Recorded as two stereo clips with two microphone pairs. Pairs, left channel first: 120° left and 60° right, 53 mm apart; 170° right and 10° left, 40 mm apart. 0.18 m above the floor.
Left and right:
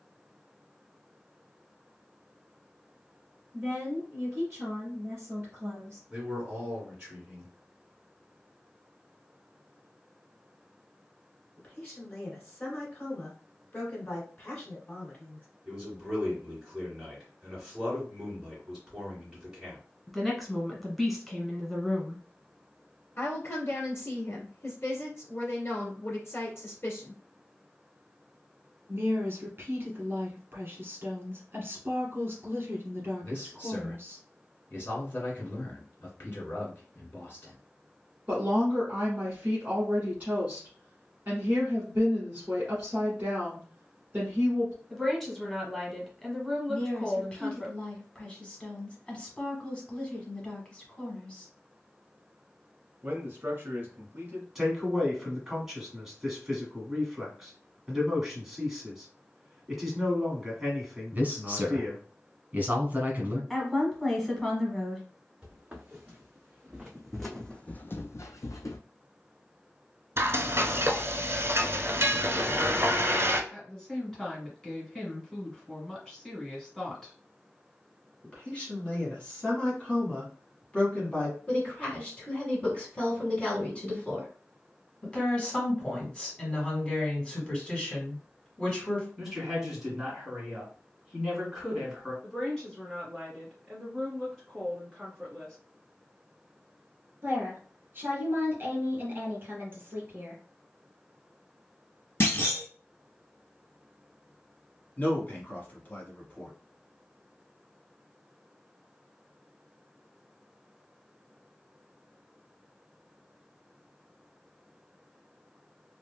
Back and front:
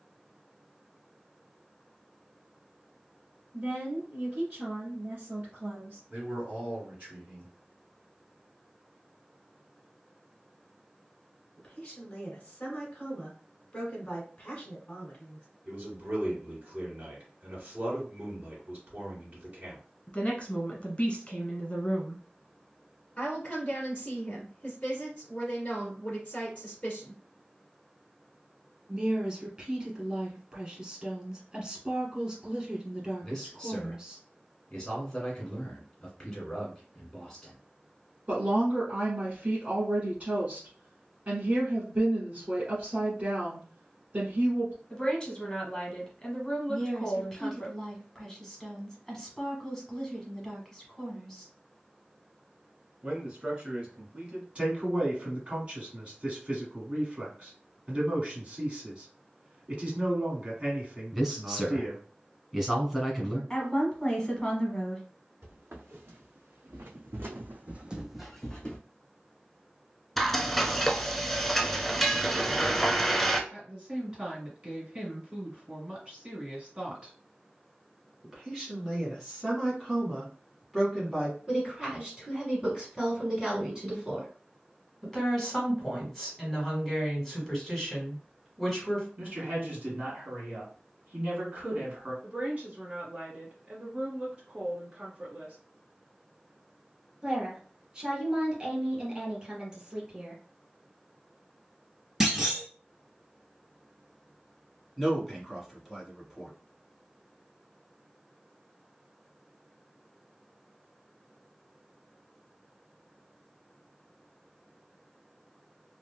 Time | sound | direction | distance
3.5 | a woman speaking | 15° right | 1.5 m
6.1 | a man speaking | 5° right | 2 m
11.6 | a woman speaking | 145° left | 1.7 m
15.7 | a man speaking | 10° left | 2 m
20.1 | a woman speaking | 150° right | 1.1 m
23.2 | a woman speaking | 140° left | 1.4 m
28.9 | a woman speaking | 50° right | 1.8 m
33.2 | a man speaking | 125° left | 1.8 m
38.3 | a woman speaking | 15° right | 1.4 m
44.9 | a woman speaking | 165° right | 1.1 m
46.7 | a woman speaking | 130° left | 1.1 m
53.0 | a man speaking | 25° right | 1.5 m
54.5 | a man speaking | 25° left | 1.3 m
61.1 | a man speaking | 70° right | 1.2 m
63.5 | a woman speaking | 160° right | 1.0 m
65.4 | footsteps | 10° left | 1.6 m
70.2 | frying | 85° right | 0.5 m
73.5 | a woman speaking | 50° left | 1.7 m
78.2 | a woman speaking | 90° left | 1.2 m
81.5 | a woman speaking | 70° left | 1.7 m
85.0 | a woman speaking | 110° left | 1.4 m
89.2 | a man speaking | 20° left | 2 m
92.2 | a woman speaking | 25° left | 1.6 m
97.2 | a woman speaking | 45° right | 2 m
102.2 | a clunk | 90° left | 1.4 m
105.0 | a man speaking | 95° left | 1.4 m